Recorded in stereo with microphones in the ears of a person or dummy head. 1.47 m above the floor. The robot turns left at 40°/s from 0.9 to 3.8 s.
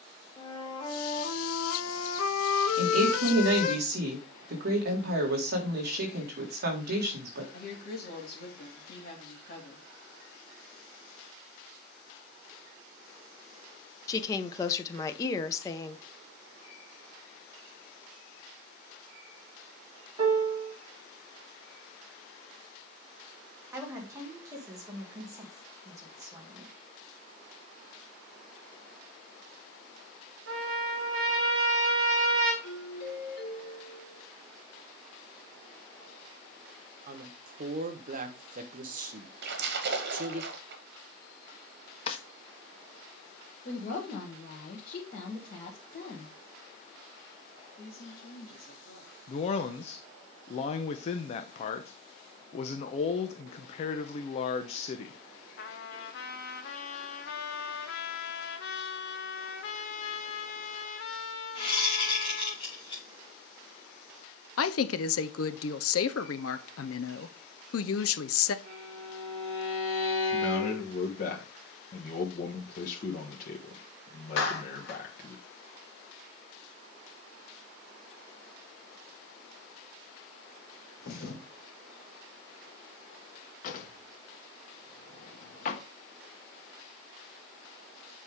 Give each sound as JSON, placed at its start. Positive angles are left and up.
{"t": 0.4, "sound": "a flute", "azimuth_deg": 160, "distance_m": 1.0}
{"t": 2.8, "sound": "a woman speaking", "azimuth_deg": -80, "distance_m": 1.9}
{"t": 7.5, "sound": "a woman speaking", "side_deg": 50, "distance_m": 2.5}
{"t": 14.1, "sound": "a woman speaking", "side_deg": 25, "distance_m": 0.7}
{"t": 20.2, "sound": "a piano", "side_deg": -35, "distance_m": 2.5}
{"t": 23.7, "sound": "a woman speaking", "side_deg": -20, "distance_m": 2.0}
{"t": 30.5, "sound": "a trumpet", "side_deg": -80, "distance_m": 1.7}
{"t": 32.6, "sound": "a doorbell", "side_deg": 75, "distance_m": 3.0}
{"t": 37.1, "sound": "a woman speaking", "side_deg": -45, "distance_m": 0.9}
{"t": 39.4, "sound": "a splash", "side_deg": -60, "distance_m": 1.2}
{"t": 42.1, "sound": "a drawer", "side_deg": 45, "distance_m": 1.1}
{"t": 43.6, "sound": "a woman speaking", "side_deg": 55, "distance_m": 1.6}
{"t": 47.8, "sound": "a woman speaking", "side_deg": 50, "distance_m": 2.5}
{"t": 49.3, "sound": "a man speaking", "side_deg": 35, "distance_m": 0.6}
{"t": 55.6, "sound": "a trumpet", "side_deg": 60, "distance_m": 1.2}
{"t": 61.5, "sound": "a whoosh", "side_deg": 20, "distance_m": 2.0}
{"t": 64.6, "sound": "a woman speaking", "side_deg": 75, "distance_m": 0.7}
{"t": 68.7, "sound": "a violin", "side_deg": -25, "distance_m": 3.5}
{"t": 70.3, "sound": "a man speaking", "side_deg": 60, "distance_m": 1.3}
{"t": 74.4, "sound": "a clap", "side_deg": 60, "distance_m": 1.6}
{"t": 81.0, "sound": "a thud", "side_deg": 60, "distance_m": 2.5}
{"t": 83.6, "sound": "a drawer", "side_deg": 55, "distance_m": 1.1}